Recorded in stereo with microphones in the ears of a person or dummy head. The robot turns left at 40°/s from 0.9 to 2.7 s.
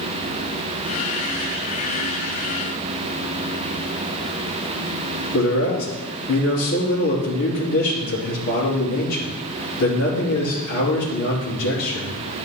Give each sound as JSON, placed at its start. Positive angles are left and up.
{"t": 5.3, "sound": "a man speaking", "side_deg": 85, "distance_m": 3.5}